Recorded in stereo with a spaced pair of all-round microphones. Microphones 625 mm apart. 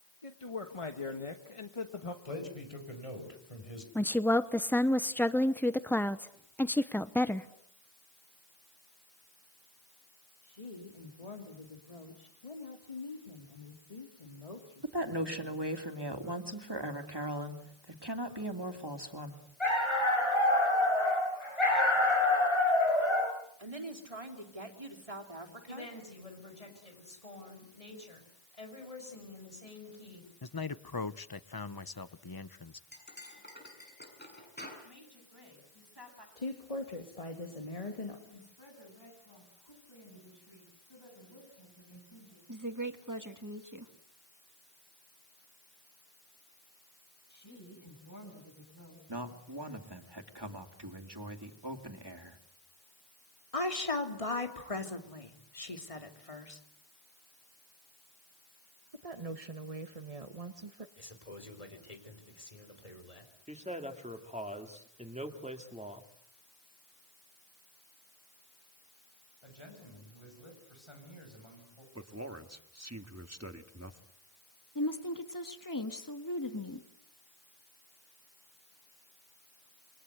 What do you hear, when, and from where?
0.2 s a man speaking: 60° left (ahead or behind), 1.5 m
2.2 s a man speaking: 65° left (ahead or behind), 5.5 m
4.0 s a woman speaking: 5° left (ahead or behind), 0.7 m
10.4 s a woman speaking: 80° left, 3 m
14.8 s a woman speaking: 40° right (ahead or behind), 2.5 m
19.6 s a dog barking: 50° left (ahead or behind), 7 m
23.6 s a woman speaking: 65° right (ahead or behind), 4 m
25.7 s a woman speaking: 75° left (ahead or behind), 7 m
30.4 s a man speaking: 35° left (ahead or behind), 0.9 m
32.9 s cutlery clinking: 15° left (ahead or behind), 6.5 m
34.9 s a woman speaking: 40° right (ahead or behind), 8.5 m
36.4 s a woman speaking: 75° left (ahead or behind), 2.5 m
38.3 s a woman speaking: 45° left (ahead or behind), 9.5 m
42.5 s a woman speaking: 30° right (ahead or behind), 2.0 m
47.3 s a woman speaking: 30° left (ahead or behind), 7 m
49.1 s a man speaking: 40° right (ahead or behind), 3 m
53.5 s a woman speaking: 65° left (ahead or behind), 3 m
58.9 s a woman speaking: 75° right (ahead or behind), 1.3 m
61.0 s a man speaking: 80° left, 4.5 m
63.5 s a man speaking: 10° right (ahead or behind), 2.5 m
69.4 s a man speaking: 50° left (ahead or behind), 7 m
72.0 s a man speaking: 25° right (ahead or behind), 1.8 m
74.8 s a woman speaking: 30° left (ahead or behind), 1.6 m